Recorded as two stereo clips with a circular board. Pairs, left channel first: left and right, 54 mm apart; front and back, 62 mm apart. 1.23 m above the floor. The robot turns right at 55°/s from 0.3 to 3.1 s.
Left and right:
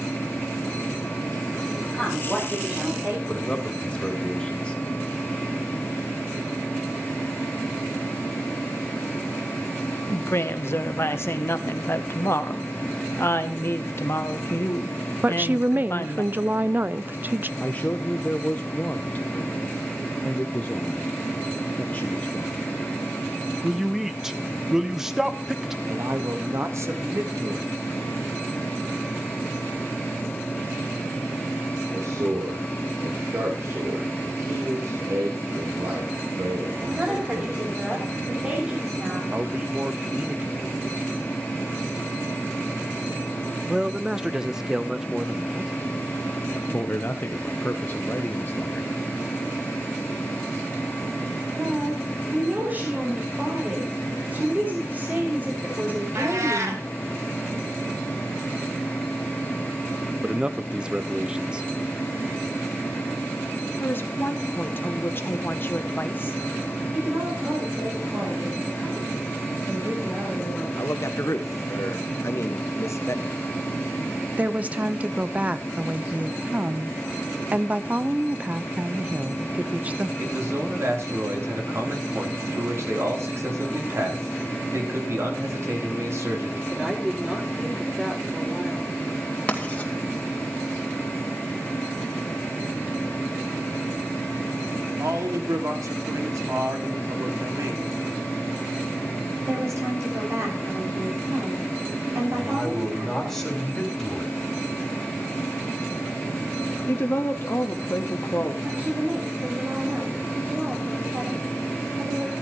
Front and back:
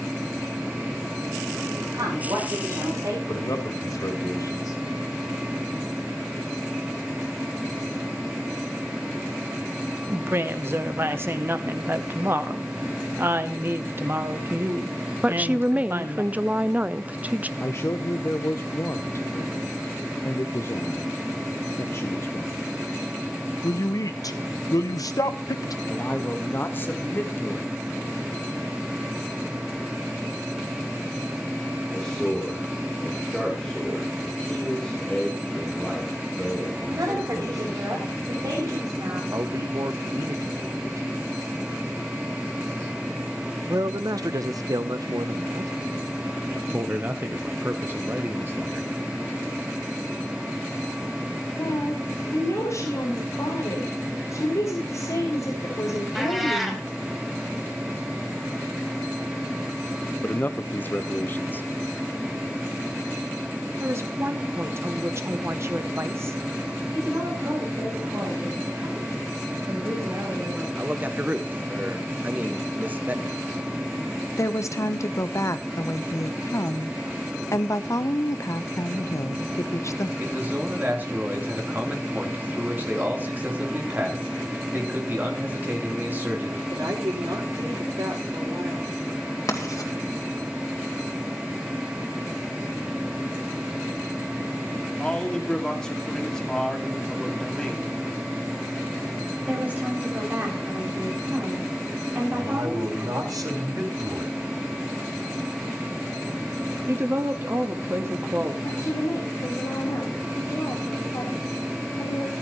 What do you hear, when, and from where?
1.9 s a woman speaking: 155° left, 9.5 m; by 3.2 s 140° right, 9.5 m
3.3 s a man speaking: 20° left, 3 m
10.1 s a woman speaking: 130° left, 1.3 m
15.2 s a woman speaking: 125° right, 0.6 m
17.6 s a man speaking: 35° left, 0.7 m
23.6 s a woman speaking: 10° right, 1.3 m
25.9 s a man speaking: 55° right, 1.6 m
31.9 s a man speaking: 80° right, 3.5 m
36.9 s a woman speaking: 155° right, 6 m
39.3 s a man speaking: 155° right, 1.1 m
43.7 s a man speaking: 170° right, 0.7 m
46.5 s a man speaking: 130° left, 0.8 m
51.6 s a woman speaking: 35° right, 5.5 m
56.1 s a cat meowing: 95° right, 2.5 m
60.2 s a man speaking: 30° right, 0.6 m
63.8 s a woman speaking: 135° left, 1.6 m
66.9 s a woman speaking: 140° right, 8 m
70.8 s a man speaking: 120° left, 1.6 m
74.4 s a woman speaking: 30° right, 0.9 m
80.2 s a man speaking: 120° right, 3.5 m
86.7 s a woman speaking: 165° right, 4.5 m
89.5 s writing: 25° left, 2.5 m
95.0 s a man speaking: 80° right, 2.5 m
99.5 s a woman speaking: 115° right, 6.5 m
102.3 s a man speaking: 175° left, 4.5 m
106.9 s a woman speaking: 130° left, 1.5 m
108.6 s a woman speaking: 35° right, 4 m